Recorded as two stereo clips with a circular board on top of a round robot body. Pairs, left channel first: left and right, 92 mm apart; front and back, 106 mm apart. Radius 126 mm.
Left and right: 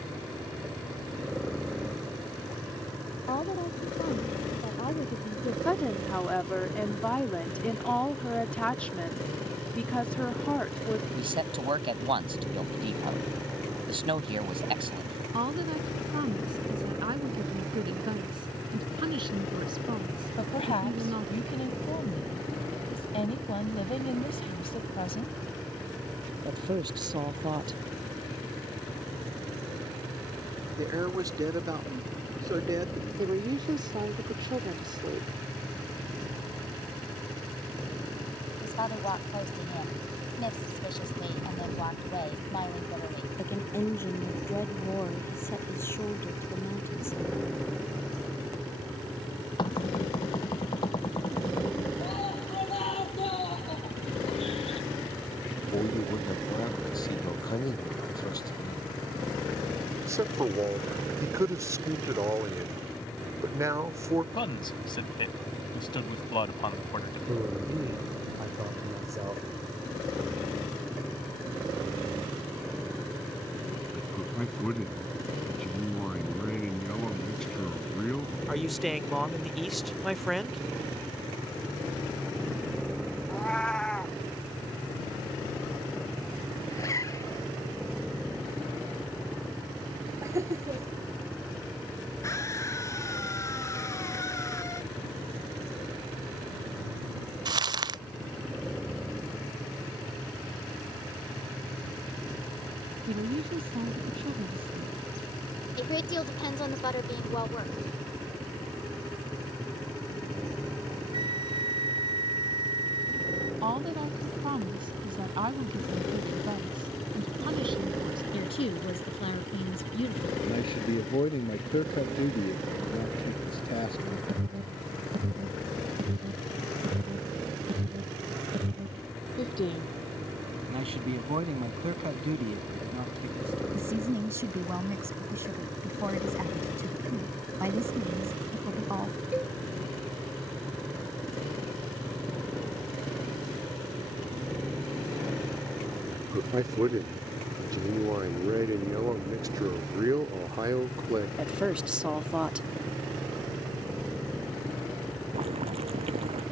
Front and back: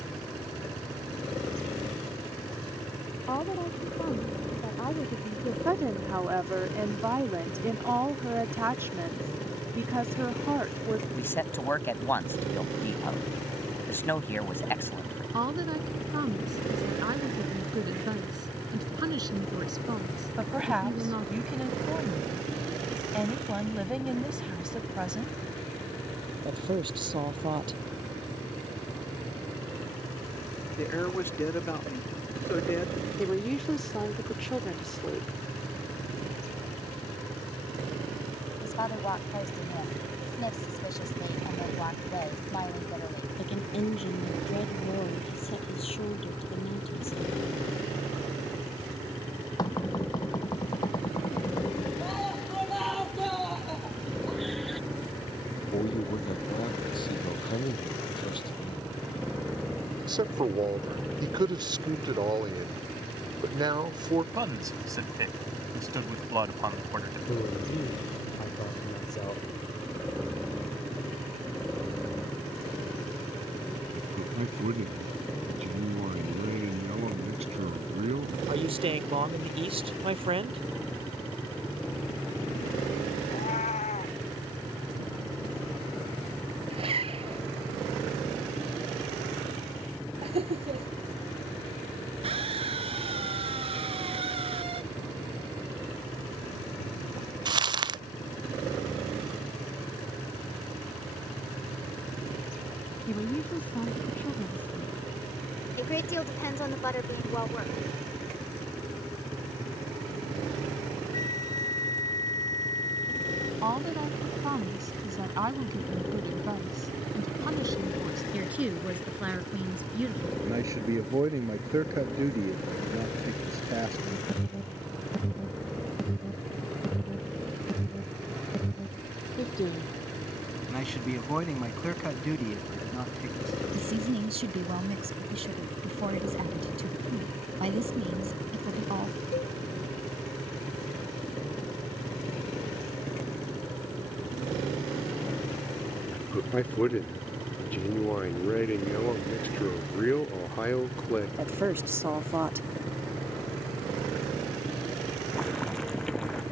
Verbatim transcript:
All that I can find is that I was abused. Sudden, however, and violent in all her attachments, because her heart was... We set to work at once to build the depot. The snow here was excellent. All that I could promise is that I will give him good advice and punish him for his faults. But perhaps he will not... you can inform me. Is anyone living in this house at present? At first, Saul thought. The air was dead about me. So dead. They were usually sung to the children's sleep. His father walked close to him, sniffed suspiciously, and then walked away, smiling bitterly. Like an engine with dread roar, he set his shoulder to the mountainside. Oh, you would have thought to see no coming here the first time. Except for Walter, he could have scooped it all in. But now, for... Puns, said Pitt, who stood with blood upon the corner deck. Oh, indeed, I thought to myself. I put it, a genuine red and yellow mixture of real... Are you staying long in the east, my friend? They were usually sung to the children's sleep. A great deal depends on the butter being well worked. All that I can promise is that I will give him good advice and punish him for his... Here, too, was the Flower Queen's beautiful... And I should be avoiding my clear-cut duty if I do not take this task. Fifteen. And I should be avoiding my clear-cut duty if I did not take this. The seasonings should be well mixed with the sugar before it is added to the cream. By this means, it will be all... I put my foot in it. A genuine red and yellow mixture of real Ohio clay. At first, Saul thought...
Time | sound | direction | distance
3.3 | a woman speaking | 65° left | ?
5.7 | a woman speaking | 150° left | ?
11.2 | a man speaking | 70° right | ?
15.3 | a woman speaking | 130° right | ?
20.4 | a woman speaking | 100° left | ?
26.4 | a woman speaking | 135° right | ?
30.8 | a man speaking | 60° right | ?
33.2 | a woman speaking | 85° right | ?
38.6 | a woman speaking | 55° left | ?
43.4 | a woman speaking | 25° left | ?
49.6 | knocking | 55° left | ?
52.0 | a scream | 90° left | ?
55.7 | a man speaking | 45° left | ?
60.0 | a man speaking | 140° right | ?
64.3 | a man speaking | 125° left | ?
67.3 | a man speaking | 45° right | ?
73.9 | a man speaking | 175° left | ?
78.5 | a man speaking | straight behind | ?
83.3 | a cat meowing | 10° left | ?
86.7 | a zipper | 150° left | ?
90.2 | laughter | 150° right | ?
92.2 | a scream | 150° left | ?
97.5 | crumpling | 135° right | ?
103.1 | a woman speaking | 75° right | ?
105.8 | a woman speaking | 60° left | ?
111.1 | a flute | 55° right | ?
113.6 | a woman speaking | 125° right | ?
118.3 | a woman speaking | 105° left | ?
120.5 | a man speaking | 120° left | ?
124.3 | an alarm | 95° right | ?
129.4 | a woman speaking | 55° left | ?
130.7 | a man speaking | 90° right | ?
133.7 | a woman speaking | 155° right | ?
139.3 | a cowbell | 15° right | ?
146.1 | a man speaking | 70° right | ?
151.4 | a woman speaking | 155° right | ?
155.3 | boiling | 85° right | ?